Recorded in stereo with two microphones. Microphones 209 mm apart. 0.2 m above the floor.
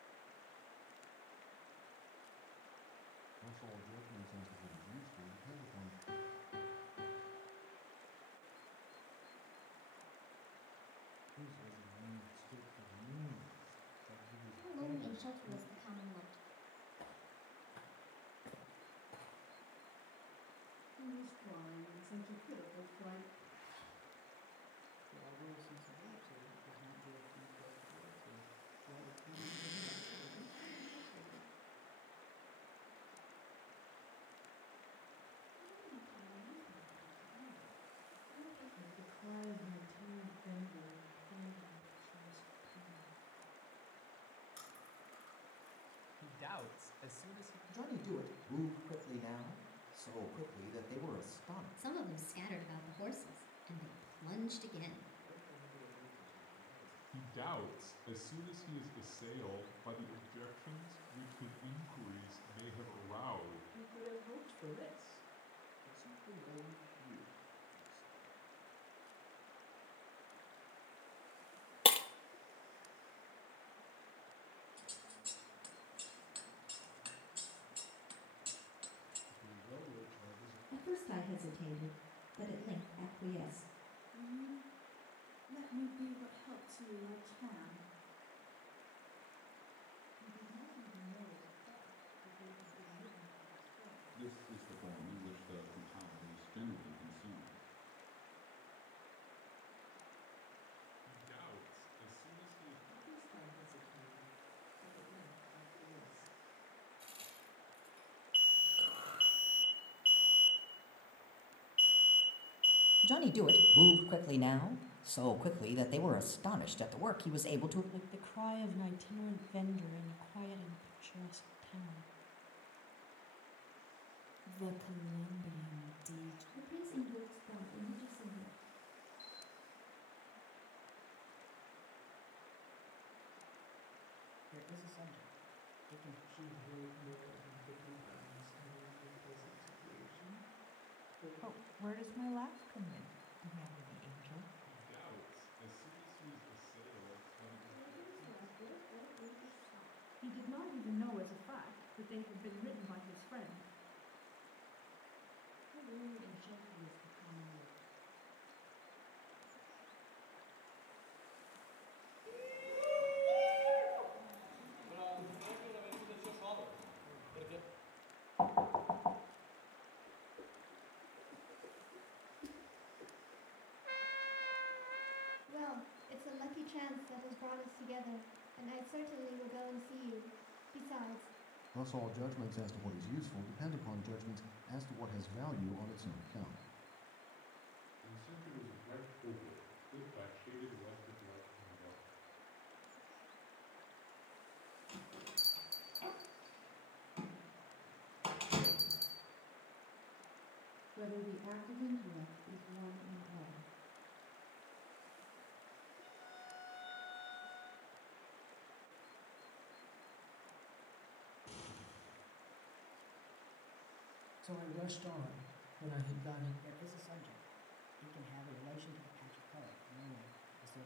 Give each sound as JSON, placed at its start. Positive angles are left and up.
{"t": 3.4, "sound": "a man speaking", "side_deg": 20, "distance_m": 1.1}
{"t": 6.1, "sound": "a piano", "side_deg": 60, "distance_m": 1.6}
{"t": 11.4, "sound": "a man speaking", "side_deg": -50, "distance_m": 4.0}
{"t": 14.6, "sound": "a woman speaking", "side_deg": -20, "distance_m": 2.0}
{"t": 17.0, "sound": "footsteps", "side_deg": 85, "distance_m": 2.0}
{"t": 21.0, "sound": "a woman speaking", "side_deg": 65, "distance_m": 5.0}
{"t": 23.4, "sound": "a zipper", "side_deg": -55, "distance_m": 4.5}
{"t": 25.1, "sound": "a man speaking", "side_deg": -40, "distance_m": 1.9}
{"t": 29.3, "sound": "a zipper", "side_deg": 75, "distance_m": 1.2}
{"t": 35.6, "sound": "a woman speaking", "side_deg": 80, "distance_m": 7.5}
{"t": 38.8, "sound": "a woman speaking", "side_deg": 60, "distance_m": 3.0}
{"t": 44.6, "sound": "chewing", "side_deg": 85, "distance_m": 7.0}
{"t": 46.2, "sound": "a man speaking", "side_deg": 10, "distance_m": 1.0}
{"t": 47.7, "sound": "a man speaking", "side_deg": 20, "distance_m": 1.9}
{"t": 51.8, "sound": "a woman speaking", "side_deg": 45, "distance_m": 1.8}
{"t": 55.2, "sound": "a man speaking", "side_deg": -75, "distance_m": 4.5}
{"t": 57.1, "sound": "a man speaking", "side_deg": 20, "distance_m": 1.3}
{"t": 63.7, "sound": "a woman speaking", "side_deg": 0, "distance_m": 2.5}
{"t": 65.8, "sound": "a man speaking", "side_deg": -50, "distance_m": 2.0}
{"t": 71.8, "sound": "breaking glass", "side_deg": 25, "distance_m": 1.0}
{"t": 74.8, "sound": "scissors", "side_deg": -25, "distance_m": 2.0}
{"t": 79.3, "sound": "a man speaking", "side_deg": 25, "distance_m": 1.4}
{"t": 80.7, "sound": "a woman speaking", "side_deg": 45, "distance_m": 1.9}
{"t": 84.1, "sound": "a woman speaking", "side_deg": -15, "distance_m": 3.5}
{"t": 90.2, "sound": "a woman speaking", "side_deg": 55, "distance_m": 4.0}
{"t": 94.1, "sound": "a man speaking", "side_deg": -30, "distance_m": 2.5}
{"t": 101.1, "sound": "a man speaking", "side_deg": 60, "distance_m": 2.5}
{"t": 102.9, "sound": "a woman speaking", "side_deg": 65, "distance_m": 5.0}
{"t": 107.0, "sound": "a crack", "side_deg": -25, "distance_m": 2.0}
{"t": 108.3, "sound": "an alarm", "side_deg": -5, "distance_m": 1.0}
{"t": 113.0, "sound": "a man speaking", "side_deg": 25, "distance_m": 1.0}
{"t": 117.9, "sound": "a woman speaking", "side_deg": 30, "distance_m": 1.2}
{"t": 124.5, "sound": "a woman speaking", "side_deg": 30, "distance_m": 1.5}
{"t": 126.5, "sound": "a woman speaking", "side_deg": 45, "distance_m": 2.0}
{"t": 129.2, "sound": "a camera shutter", "side_deg": -40, "distance_m": 4.0}
{"t": 134.5, "sound": "a man speaking", "side_deg": -40, "distance_m": 1.6}
{"t": 136.3, "sound": "a woman speaking", "side_deg": 40, "distance_m": 3.5}
{"t": 141.4, "sound": "a woman speaking", "side_deg": -5, "distance_m": 1.1}
{"t": 144.7, "sound": "a man speaking", "side_deg": 65, "distance_m": 6.0}
{"t": 147.7, "sound": "a woman speaking", "side_deg": 75, "distance_m": 6.0}
{"t": 150.2, "sound": "a woman speaking", "side_deg": 10, "distance_m": 3.0}
{"t": 155.7, "sound": "a woman speaking", "side_deg": -70, "distance_m": 3.0}
{"t": 162.3, "sound": "a shout", "side_deg": -35, "distance_m": 2.0}
{"t": 168.4, "sound": "knocking", "side_deg": 30, "distance_m": 0.8}
{"t": 170.1, "sound": "a whoosh", "side_deg": -75, "distance_m": 2.5}
{"t": 173.8, "sound": "a trumpet", "side_deg": -55, "distance_m": 0.6}
{"t": 175.5, "sound": "a woman speaking", "side_deg": -40, "distance_m": 1.2}
{"t": 181.7, "sound": "a man speaking", "side_deg": 20, "distance_m": 1.2}
{"t": 188.0, "sound": "a man speaking", "side_deg": 65, "distance_m": 5.5}
{"t": 194.9, "sound": "a bell", "side_deg": -30, "distance_m": 1.6}
{"t": 201.0, "sound": "a woman speaking", "side_deg": -20, "distance_m": 3.0}
{"t": 206.0, "sound": "a violin", "side_deg": 75, "distance_m": 4.5}
{"t": 211.5, "sound": "an explosion", "side_deg": 30, "distance_m": 0.9}
{"t": 214.4, "sound": "a man speaking", "side_deg": -20, "distance_m": 1.7}
{"t": 216.6, "sound": "a man speaking", "side_deg": -35, "distance_m": 1.4}